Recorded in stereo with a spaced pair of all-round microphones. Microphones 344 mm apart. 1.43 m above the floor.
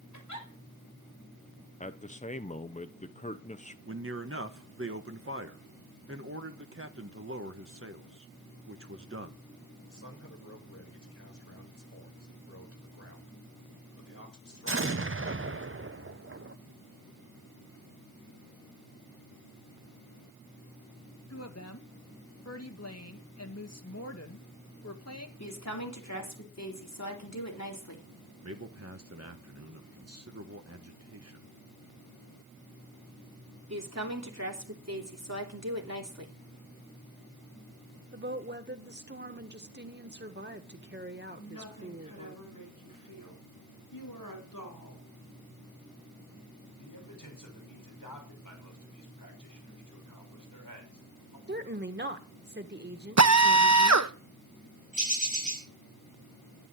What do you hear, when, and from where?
0.1 s a giggle: 55° left (ahead or behind), 4.5 m
1.8 s a man speaking: 20° left (ahead or behind), 0.7 m
3.9 s a man speaking: 40° right (ahead or behind), 1.4 m
9.9 s a man speaking: 40° left (ahead or behind), 4.5 m
14.7 s an explosion: 40° right (ahead or behind), 0.7 m
21.3 s a woman speaking: 45° left (ahead or behind), 2 m
25.4 s a woman speaking: 50° left (ahead or behind), 3.5 m
28.4 s a man speaking: 45° right (ahead or behind), 1.3 m
33.7 s a woman speaking: 50° right (ahead or behind), 3 m
38.1 s a woman speaking: 30° right (ahead or behind), 1.5 m
41.4 s a woman speaking: 70° left (ahead or behind), 6.5 m
46.8 s a man speaking: 65° left (ahead or behind), 7 m
51.5 s a woman speaking: 30° right (ahead or behind), 1.6 m
53.2 s a drill: 50° right (ahead or behind), 0.8 m
54.9 s a bird: 20° right (ahead or behind), 7 m